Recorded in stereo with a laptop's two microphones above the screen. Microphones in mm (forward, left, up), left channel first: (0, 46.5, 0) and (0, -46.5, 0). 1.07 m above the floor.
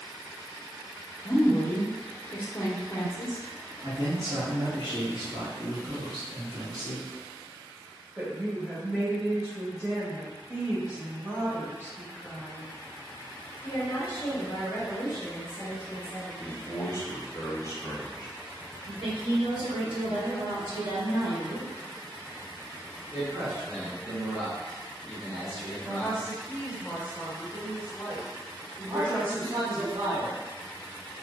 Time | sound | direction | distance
1.2 | a woman speaking | 35° left (ahead or behind) | 0.6 m
3.8 | a man speaking | 75° right (ahead or behind) | 1.2 m
8.2 | a woman speaking | 15° right (ahead or behind) | 0.6 m
13.6 | a woman speaking | 40° left (ahead or behind) | 0.8 m
16.4 | a man speaking | 30° left (ahead or behind) | 0.6 m
18.9 | a woman speaking | 75° right (ahead or behind) | 1.4 m
23.1 | a man speaking | 40° right (ahead or behind) | 0.9 m
25.8 | a woman speaking | 15° left (ahead or behind) | 1.0 m
28.9 | a man speaking | 60° right (ahead or behind) | 1.4 m